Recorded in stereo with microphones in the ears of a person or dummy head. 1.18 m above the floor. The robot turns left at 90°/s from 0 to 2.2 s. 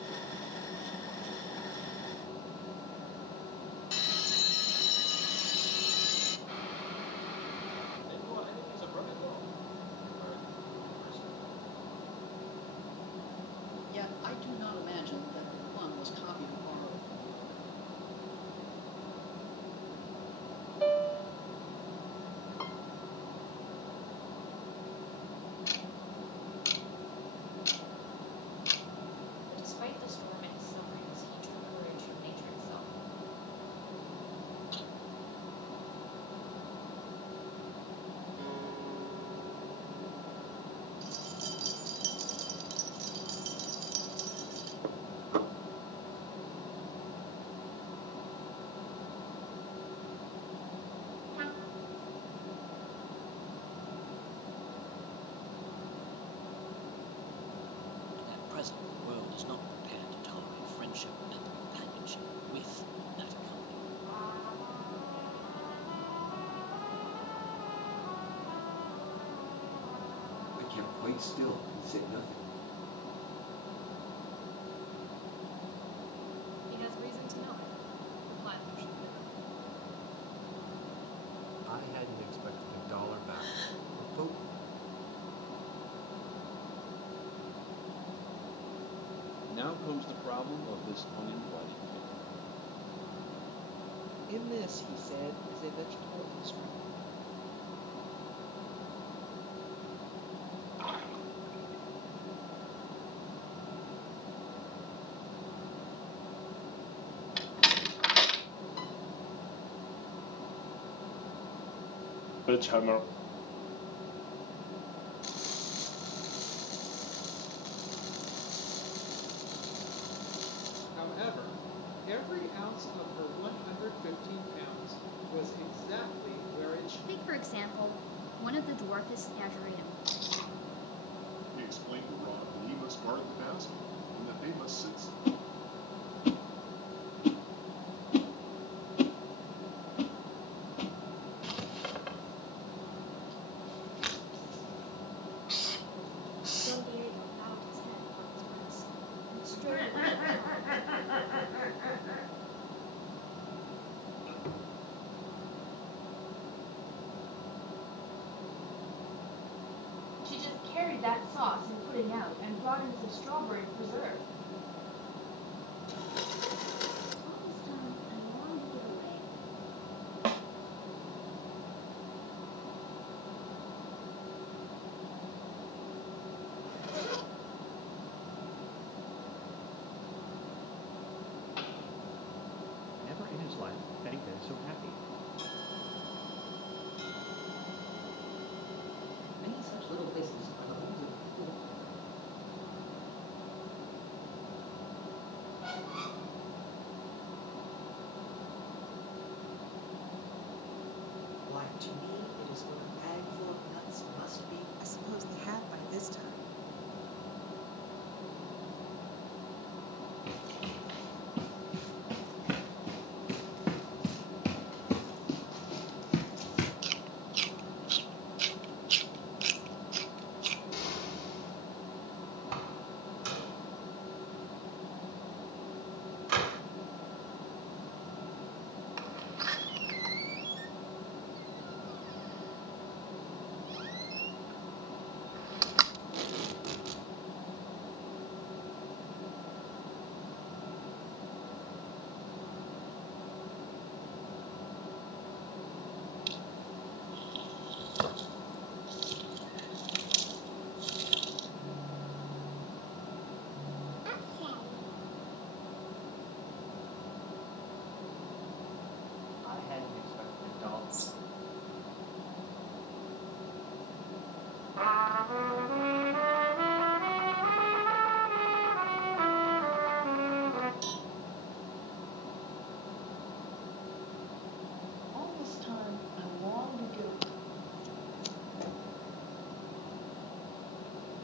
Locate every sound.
3.9 s a bell: 65° left (ahead or behind), 1.1 m
6.5 s boiling: 10° left (ahead or behind), 10 m
8.1 s a man speaking: 30° left (ahead or behind), 4.5 m
13.9 s a man speaking: 35° left (ahead or behind), 2.5 m
20.8 s a piano: centre (ahead or behind), 0.6 m
22.6 s a piano: 10° left (ahead or behind), 0.5 m
25.7 s ticking: 15° left (ahead or behind), 1.0 m
29.5 s a woman speaking: 55° left (ahead or behind), 6 m
34.7 s a snare drum: 15° left (ahead or behind), 10 m
38.4 s a guitar: 20° right (ahead or behind), 5.5 m
41.0 s keys jangling: 80° right, 1.9 m
44.8 s dishes clattering: 50° right (ahead or behind), 0.9 m
51.3 s a trumpet: 30° right (ahead or behind), 0.6 m
58.2 s a man speaking: 80° right, 0.9 m
64.0 s a trumpet: 75° left (ahead or behind), 3.5 m
70.6 s a man speaking: 15° left (ahead or behind), 9 m
76.7 s a woman speaking: 65° right (ahead or behind), 1.4 m
81.7 s a man speaking: 60° right (ahead or behind), 1.0 m
83.3 s a gasp: 30° left (ahead or behind), 7 m
89.5 s a man speaking: 15° left (ahead or behind), 1.3 m
94.3 s a woman speaking: 35° right (ahead or behind), 1.4 m
100.8 s a splash: 10° right (ahead or behind), 1.9 m
107.4 s a door slam: centre (ahead or behind), 2.0 m
108.8 s a piano: 60° left (ahead or behind), 2 m
112.5 s hammering: 45° left (ahead or behind), 1.1 m
115.2 s frying: 75° left (ahead or behind), 4.5 m
121.0 s a woman speaking: 50° left (ahead or behind), 1.6 m
127.1 s a woman speaking: 55° left (ahead or behind), 1.0 m
130.1 s tape being pulled: 20° left (ahead or behind), 3 m
131.6 s a man speaking: 70° right (ahead or behind), 2.0 m
135.2 s a whoosh: 35° left (ahead or behind), 0.8 m
141.4 s writing: 5° right (ahead or behind), 3 m
146.6 s a woman speaking: 60° right (ahead or behind), 1.9 m
149.5 s laughter: 70° left (ahead or behind), 3.5 m
154.2 s a squeak: 45° left (ahead or behind), 2 m
160.2 s a woman speaking: 30° right (ahead or behind), 7.5 m
165.9 s a blender: 45° left (ahead or behind), 0.6 m
167.2 s a woman speaking: 15° left (ahead or behind), 10 m
170.2 s a snare drum: 35° right (ahead or behind), 0.8 m
176.5 s a zipper: 10° left (ahead or behind), 10 m
181.6 s a pop: 80° left, 0.9 m
183.0 s a man speaking: 10° right (ahead or behind), 1.1 m
185.4 s a bell: 25° left (ahead or behind), 4.5 m
189.4 s a man speaking: 30° left (ahead or behind), 9 m
195.6 s a squeak: 5° right (ahead or behind), 1.9 m
201.5 s a woman speaking: 50° left (ahead or behind), 4 m
204.8 s a woman speaking: 60° right (ahead or behind), 1.6 m
210.3 s running footsteps: 35° right (ahead or behind), 5 m; by 216.7 s 40° left (ahead or behind), 3 m
216.8 s chewing: 40° right (ahead or behind), 0.7 m
220.7 s an explosion: 50° left (ahead or behind), 1.6 m
222.5 s a door slam: 80° right, 2 m
229.0 s a door slam: 20° right (ahead or behind), 0.5 m
235.9 s tape being pulled: 70° right (ahead or behind), 2 m
246.3 s crushing: 55° right (ahead or behind), 3 m
251.6 s a phone buzzing: 80° right, 2.5 m
254.1 s a child speaking: 30° right (ahead or behind), 0.6 m
259.4 s a man speaking: 10° right (ahead or behind), 6 m
260.9 s a bird: 15° right (ahead or behind), 1.4 m
264.8 s a trumpet: 30° right (ahead or behind), 1.8 m
270.8 s a cowbell: 60° right (ahead or behind), 2 m
275.1 s a woman speaking: 35° right (ahead or behind), 6 m
277.2 s scissors: 35° left (ahead or behind), 0.7 m
278.6 s knocking: 60° left (ahead or behind), 2.5 m